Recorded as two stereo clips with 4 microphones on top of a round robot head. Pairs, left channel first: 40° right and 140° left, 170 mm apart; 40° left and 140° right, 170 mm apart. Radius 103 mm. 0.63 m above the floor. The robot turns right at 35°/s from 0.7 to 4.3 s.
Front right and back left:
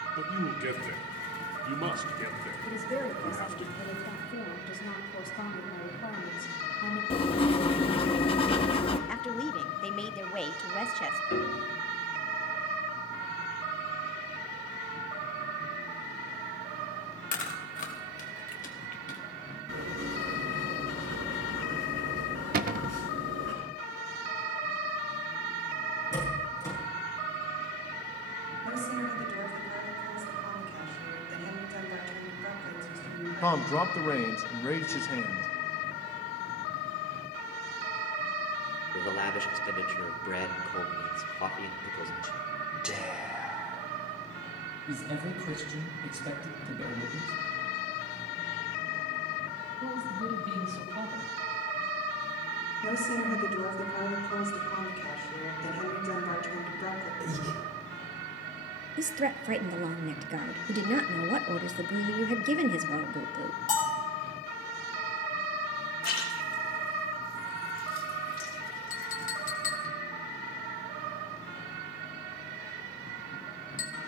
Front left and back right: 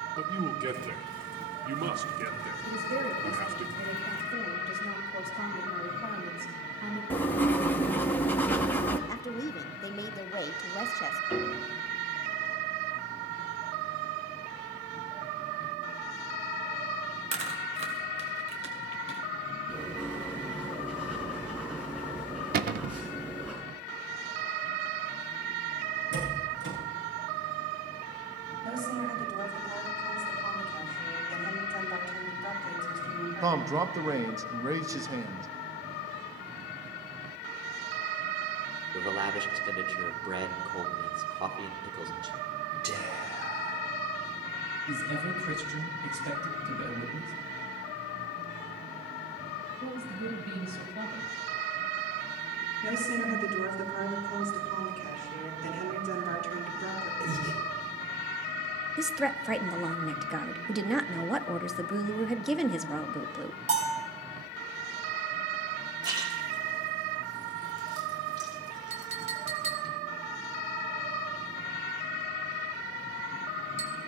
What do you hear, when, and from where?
0.2 s a man speaking: 155° left, 1.6 m; by 3.6 s 100° right, 1.6 m
2.6 s a woman speaking: 140° right, 4.5 m; by 7.0 s 80° right, 4.5 m
7.1 s writing: 30° right, 1.3 m
9.1 s a woman speaking: 35° left, 0.8 m
11.3 s a piano: 60° right, 2 m
17.3 s chewing: 85° right, 2.5 m
19.7 s writing: 140° left, 6.5 m
22.5 s a cupboard door: straight behind, 0.5 m
26.1 s a door slam: 115° right, 8.5 m
28.6 s a woman speaking: 155° left, 5 m
33.4 s a man speaking: 95° right, 1.1 m
38.9 s a man speaking: 75° right, 1.8 m
42.8 s whispering: 135° right, 3 m
44.9 s a man speaking: 160° right, 4.5 m
49.8 s a woman speaking: 170° right, 4.5 m
52.8 s a woman speaking: 95° right, 9.5 m
57.2 s breathing: 175° right, 3 m
59.0 s a woman speaking: 135° left, 1.0 m
63.7 s a bell: 85° right, 3.5 m
66.0 s a splash: 70° right, 3 m
68.9 s a clink: 85° right, 2.5 m